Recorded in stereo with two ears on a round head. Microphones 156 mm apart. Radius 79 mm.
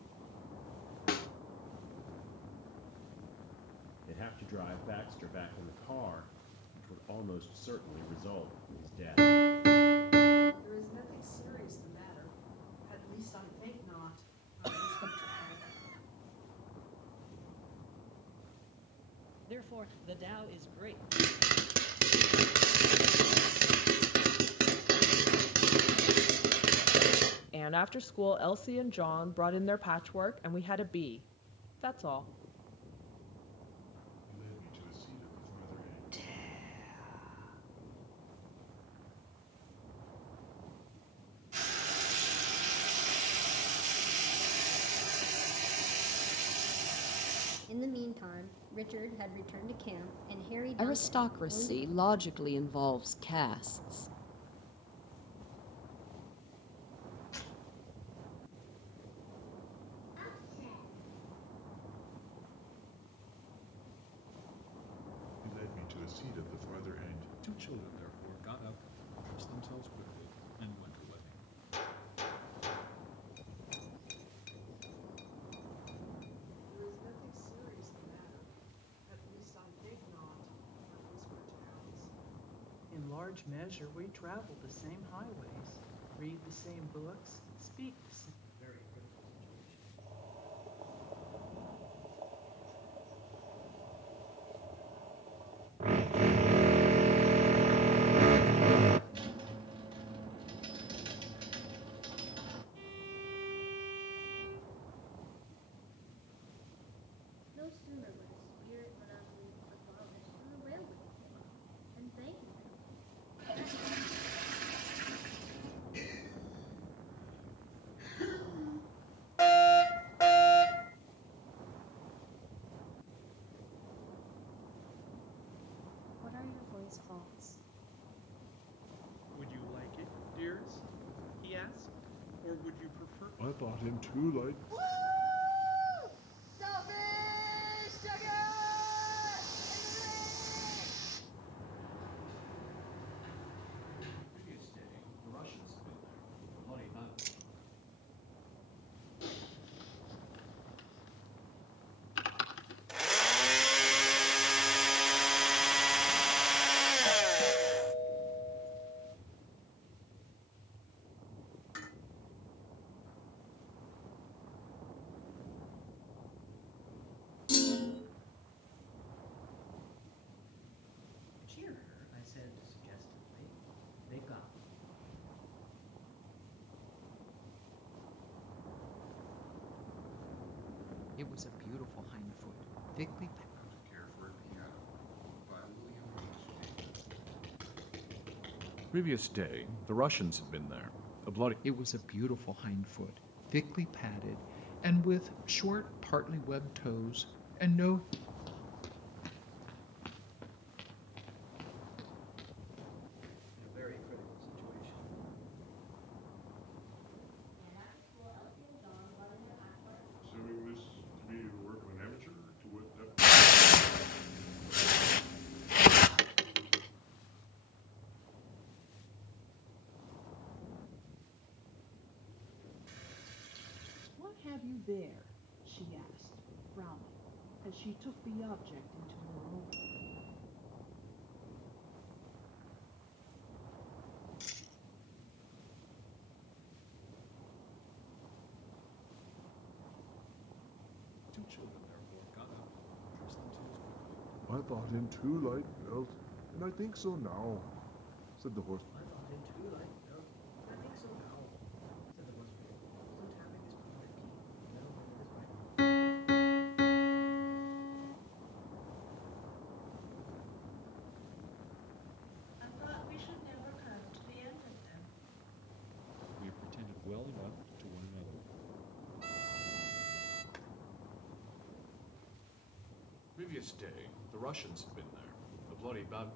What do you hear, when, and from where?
1.1 s a snare drum: 55° left (ahead or behind), 1.0 m
4.1 s a man speaking: 50° left (ahead or behind), 1.2 m
9.2 s a piano: 50° right (ahead or behind), 0.8 m
10.6 s a woman speaking: 30° left (ahead or behind), 7 m
14.6 s a cough: 20° right (ahead or behind), 2.0 m
19.5 s a man speaking: 35° right (ahead or behind), 1.2 m
21.1 s a pop: 50° right (ahead or behind), 1.0 m
27.5 s a woman speaking: 30° left (ahead or behind), 0.6 m
34.3 s a man speaking: 35° left (ahead or behind), 10 m
36.1 s whispering: 10° right (ahead or behind), 8.5 m
41.5 s frying: 45° right (ahead or behind), 3 m
47.7 s a woman speaking: 25° right (ahead or behind), 1.6 m
50.8 s a woman speaking: 25° left (ahead or behind), 0.5 m
57.3 s tearing paper: 20° left (ahead or behind), 1.8 m
60.2 s a child speaking: 65° left (ahead or behind), 3.5 m
65.4 s a man speaking: 80° right, 2.5 m
67.4 s a man speaking: 75° left (ahead or behind), 1.8 m
71.7 s a gunshot: 40° left (ahead or behind), 1.7 m
73.4 s a clink: 50° left (ahead or behind), 1.6 m
76.7 s a woman speaking: 25° right (ahead or behind), 4.5 m
82.9 s a woman speaking: 5° left (ahead or behind), 1.8 m
88.4 s a man speaking: 55° left (ahead or behind), 8.5 m
90.0 s boiling: 35° right (ahead or behind), 1.5 m
95.8 s a drill: 40° right (ahead or behind), 0.7 m
99.1 s a squeak: 25° right (ahead or behind), 0.9 m
102.8 s a violin: 80° right, 3.5 m
107.5 s a woman speaking: 65° right (ahead or behind), 2 m
113.4 s a toilet flushing: 50° right (ahead or behind), 0.8 m
115.9 s a gasp: 60° left (ahead or behind), 7 m
119.4 s a fire alarm: 20° left (ahead or behind), 5.5 m
126.2 s a woman speaking: 15° right (ahead or behind), 1.7 m
129.3 s a woman speaking: 65° left (ahead or behind), 1.5 m
133.4 s a man speaking: 40° left (ahead or behind), 0.8 m
134.7 s a shout: 20° right (ahead or behind), 3 m
141.3 s a sliding door: 30° left (ahead or behind), 8.5 m
144.3 s a man speaking: 10° left (ahead or behind), 6.5 m
147.2 s a dropped coin: 55° right (ahead or behind), 0.9 m
149.2 s typing on a keyboard: 75° left (ahead or behind), 1.8 m
152.9 s a blender: centre (ahead or behind), 0.6 m
157.1 s a doorbell: 35° left (ahead or behind), 1.3 m
161.8 s dishes clattering: 85° left, 6 m
167.5 s a clunk: 25° left (ahead or behind), 2.0 m
171.4 s a man speaking: 70° left (ahead or behind), 5.5 m
174.9 s a thud: 10° right (ahead or behind), 9 m
181.2 s a woman speaking: centre (ahead or behind), 0.9 m
183.6 s a man speaking: 80° left, 6.5 m
186.2 s a clap: 10° right (ahead or behind), 7.5 m
188.9 s a man speaking: 15° right (ahead or behind), 0.5 m
191.6 s a woman speaking: 50° left (ahead or behind), 0.7 m
198.1 s running footsteps: 30° left (ahead or behind), 1.3 m; by 203.3 s 5° left (ahead or behind), 5.5 m
203.6 s a man speaking: 60° right (ahead or behind), 4.5 m
207.6 s a woman speaking: 30° right (ahead or behind), 8 m
210.2 s a man speaking: 5° left (ahead or behind), 8 m
213.2 s a whoosh: 50° left (ahead or behind), 0.7 m
216.2 s tapping: 65° right (ahead or behind), 0.8 m
222.9 s a running tap: 70° right (ahead or behind), 3 m
224.2 s a woman speaking: 25° right (ahead or behind), 1.5 m
229.7 s a clink: 55° right (ahead or behind), 1.9 m
234.4 s a dropped coin: 70° left (ahead or behind), 3.5 m
241.3 s a man speaking: 75° left (ahead or behind), 1.9 m
244.5 s a man speaking: 20° right (ahead or behind), 0.8 m
248.9 s a man speaking: 60° left (ahead or behind), 5 m
255.8 s a piano: 65° left (ahead or behind), 0.5 m
262.6 s a woman speaking: 65° left (ahead or behind), 7 m
266.4 s a man speaking: 50° right (ahead or behind), 1.2 m
269.2 s a violin: 35° right (ahead or behind), 1.0 m
270.5 s boiling: centre (ahead or behind), 2 m
273.4 s a man speaking: 5° right (ahead or behind), 2.5 m